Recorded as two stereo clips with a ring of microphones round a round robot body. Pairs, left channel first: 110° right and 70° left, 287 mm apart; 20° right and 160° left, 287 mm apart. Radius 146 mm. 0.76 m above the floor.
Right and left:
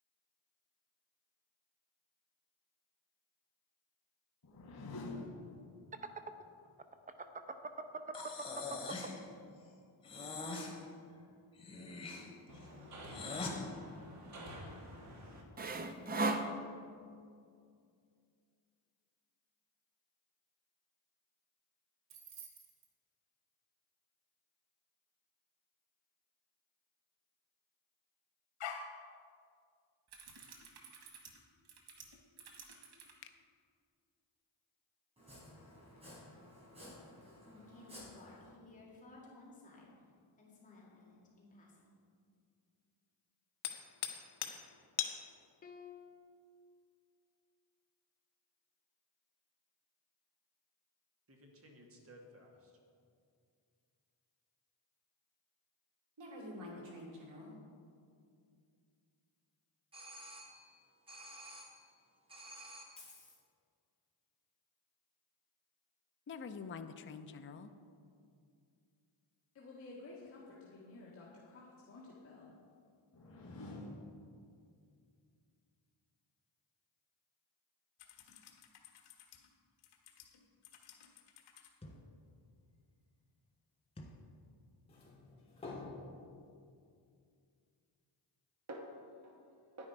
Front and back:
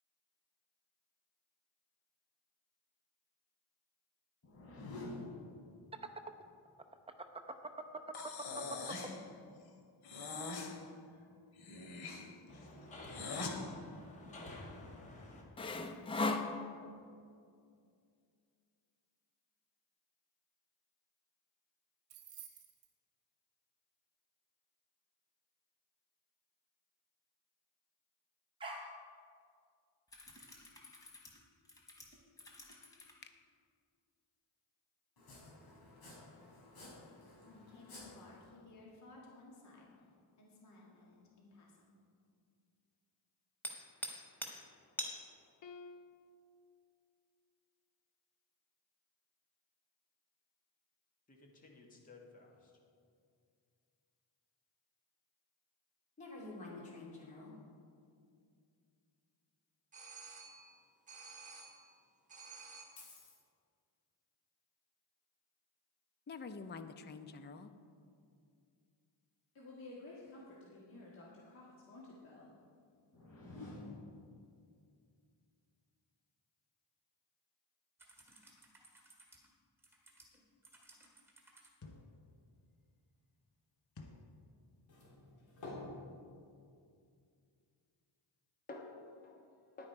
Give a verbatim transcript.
Came to the bar, he veered far to one side and smiled at it in passing. She continued steadfast. Never you mind the train, General. Never you mind the train, General. It will be a great comfort to be nearer Doctor Croft's vaunted bell.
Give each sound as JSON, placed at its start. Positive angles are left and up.
{"t": 4.4, "sound": "a whoosh", "azimuth_deg": -70, "distance_m": 1.8}
{"t": 5.9, "sound": "laughter", "azimuth_deg": 105, "distance_m": 0.5}
{"t": 8.1, "sound": "breathing", "azimuth_deg": -40, "distance_m": 1.3}
{"t": 12.5, "sound": "hammering", "azimuth_deg": 40, "distance_m": 1.4}
{"t": 15.6, "sound": "sawing", "azimuth_deg": 35, "distance_m": 0.6}
{"t": 22.1, "sound": "keys jangling", "azimuth_deg": 115, "distance_m": 1.3}
{"t": 28.6, "sound": "a dog barking", "azimuth_deg": -130, "distance_m": 1.6}
{"t": 30.1, "sound": "typing on a keyboard", "azimuth_deg": 55, "distance_m": 1.4}
{"t": 33.2, "sound": "a finger snap", "azimuth_deg": -70, "distance_m": 0.6}
{"t": 35.2, "sound": "chopping", "azimuth_deg": -5, "distance_m": 4.0}
{"t": 37.5, "sound": "a woman speaking", "azimuth_deg": -50, "distance_m": 2.0}
{"t": 43.6, "sound": "hammering", "azimuth_deg": -105, "distance_m": 1.1}
{"t": 45.6, "sound": "a piano", "azimuth_deg": -50, "distance_m": 0.6}
{"t": 51.3, "sound": "a man speaking", "azimuth_deg": 35, "distance_m": 1.5}
{"t": 56.2, "sound": "a woman speaking", "azimuth_deg": 45, "distance_m": 2.5}
{"t": 59.9, "sound": "a doorbell", "azimuth_deg": 120, "distance_m": 1.3}
{"t": 63.0, "sound": "a dropped coin", "azimuth_deg": -25, "distance_m": 3.5}
{"t": 66.3, "sound": "a woman speaking", "azimuth_deg": -70, "distance_m": 0.6}
{"t": 69.5, "sound": "a woman speaking", "azimuth_deg": -70, "distance_m": 1.5}
{"t": 73.1, "sound": "a whoosh", "azimuth_deg": -70, "distance_m": 2.5}
{"t": 78.0, "sound": "typing on a keyboard", "azimuth_deg": -120, "distance_m": 1.4}
{"t": 81.8, "sound": "a thud", "azimuth_deg": -40, "distance_m": 1.2}
{"t": 84.9, "sound": "a doorbell", "azimuth_deg": -40, "distance_m": 3.5}
{"t": 88.7, "sound": "a snare drum", "azimuth_deg": 35, "distance_m": 1.1}